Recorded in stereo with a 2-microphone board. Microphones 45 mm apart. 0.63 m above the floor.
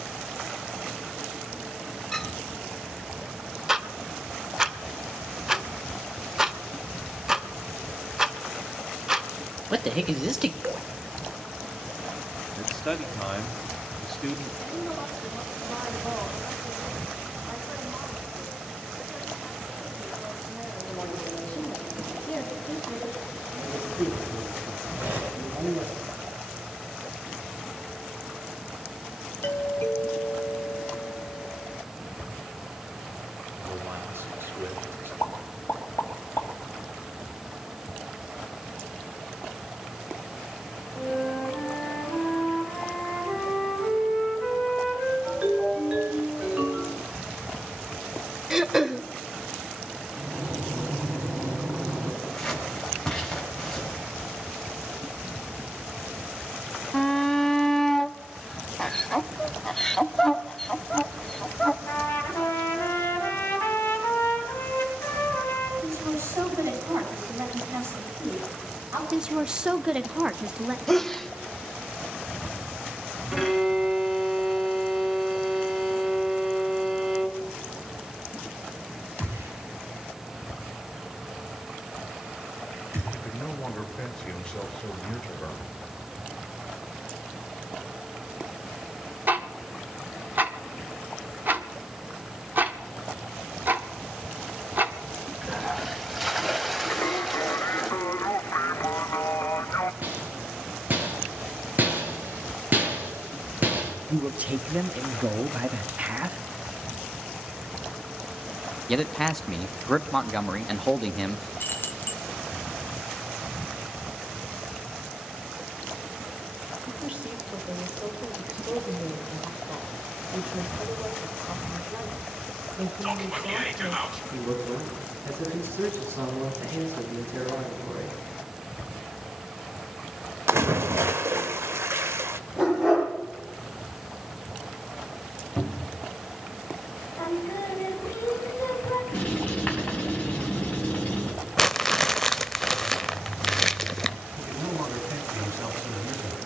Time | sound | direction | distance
2.1 | a clink | 10° left (ahead or behind) | 2.5 m
3.7 | ticking | 10° right (ahead or behind) | 0.9 m
10.6 | dripping | 60° right (ahead or behind) | 0.7 m
12.6 | a man speaking | 5° left (ahead or behind) | 1.1 m
14.6 | a woman speaking | 5° right (ahead or behind) | 4.5 m
20.9 | a woman speaking | 35° left (ahead or behind) | 5 m
23.5 | a man speaking | 40° right (ahead or behind) | 4 m
24.9 | cutlery clinking | 40° right (ahead or behind) | 6 m
29.4 | a doorbell | 55° left (ahead or behind) | 1.6 m
33.6 | a man speaking | 55° right (ahead or behind) | 1.9 m
35.2 | a pop | 65° left (ahead or behind) | 2.5 m
40.9 | a flute | centre (ahead or behind) | 6.5 m
45.2 | a ringtone | 20° right (ahead or behind) | 4.5 m
48.5 | throat clearing | 10° right (ahead or behind) | 0.5 m
50.2 | breathing | 75° right (ahead or behind) | 4.5 m
52.2 | scissors | 15° left (ahead or behind) | 4 m
56.9 | a shout | 10° left (ahead or behind) | 0.8 m
61.9 | a trumpet | 65° left (ahead or behind) | 3 m
65.8 | a woman speaking | 75° right (ahead or behind) | 6 m
69.1 | a woman speaking | 15° right (ahead or behind) | 0.7 m
70.9 | a sneeze | 10° left (ahead or behind) | 0.9 m
73.3 | a violin | centre (ahead or behind) | 1.4 m
79.2 | a gunshot | 75° right (ahead or behind) | 8 m
83.1 | a man speaking | 20° left (ahead or behind) | 2.5 m
89.3 | ticking | 45° right (ahead or behind) | 1.1 m
95.4 | a toilet flushing | 5° right (ahead or behind) | 0.8 m
96.9 | singing | 70° left (ahead or behind) | 0.7 m
100.0 | a rattle | 40° right (ahead or behind) | 4.5 m
104.1 | a man speaking | 30° right (ahead or behind) | 0.8 m
108.9 | a man speaking | 5° left (ahead or behind) | 0.6 m
111.6 | keys jangling | 50° left (ahead or behind) | 1.0 m
116.9 | a woman speaking | 25° right (ahead or behind) | 2.5 m
123.0 | whispering | 10° right (ahead or behind) | 1.9 m
124.3 | a man speaking | 60° right (ahead or behind) | 6 m
130.5 | a splash | 65° right (ahead or behind) | 0.8 m
132.6 | a dog barking | 15° right (ahead or behind) | 8.5 m
135.6 | a cupboard door | 15° left (ahead or behind) | 1.2 m
137.2 | singing | 85° left | 1.9 m
139.1 | writing | 30° left (ahead or behind) | 5 m
141.6 | crumpling | 10° left (ahead or behind) | 0.5 m
144.4 | a man speaking | 80° right | 3.5 m